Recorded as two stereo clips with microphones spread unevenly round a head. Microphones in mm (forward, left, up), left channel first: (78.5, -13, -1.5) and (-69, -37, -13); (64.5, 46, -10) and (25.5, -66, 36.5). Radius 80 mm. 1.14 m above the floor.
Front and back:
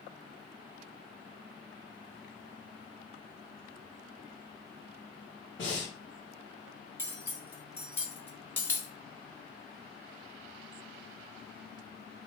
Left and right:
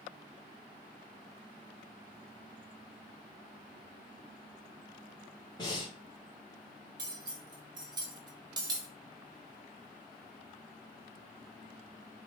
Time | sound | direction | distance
5.6 | breathing | 30° left | 1.9 m
7.0 | cutlery clinking | 65° right | 0.8 m